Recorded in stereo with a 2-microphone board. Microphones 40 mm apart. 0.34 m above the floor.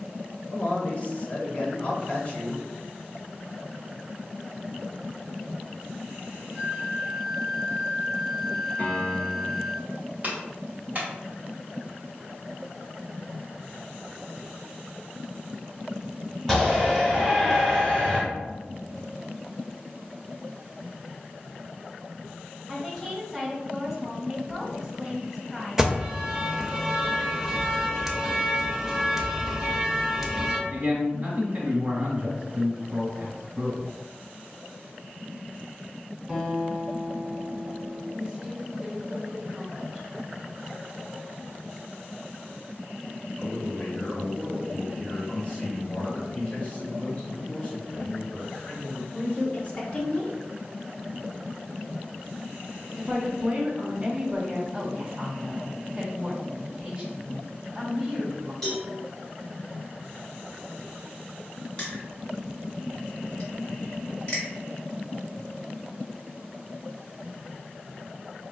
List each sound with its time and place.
0.5 s a man speaking: 35° left (ahead or behind), 1.0 m
6.5 s a flute: 25° right (ahead or behind), 1.0 m
8.8 s a piano: 30° left (ahead or behind), 1.7 m
10.2 s a clap: 40° right (ahead or behind), 1.4 m
16.5 s a shout: 15° left (ahead or behind), 1.5 m
22.7 s a woman speaking: 5° right (ahead or behind), 2.0 m
25.8 s an alarm: 10° right (ahead or behind), 0.6 m
30.7 s a man speaking: 40° right (ahead or behind), 1.6 m
36.3 s a guitar: centre (ahead or behind), 1.9 m
38.1 s a woman speaking: 25° right (ahead or behind), 1.8 m
43.4 s a man speaking: 25° left (ahead or behind), 1.7 m
49.1 s a woman speaking: 25° left (ahead or behind), 1.3 m
53.0 s a woman speaking: 20° right (ahead or behind), 0.9 m
54.7 s a woman speaking: 10° right (ahead or behind), 1.3 m
58.6 s a cowbell: 5° left (ahead or behind), 1.9 m
61.8 s crushing: 25° left (ahead or behind), 2 m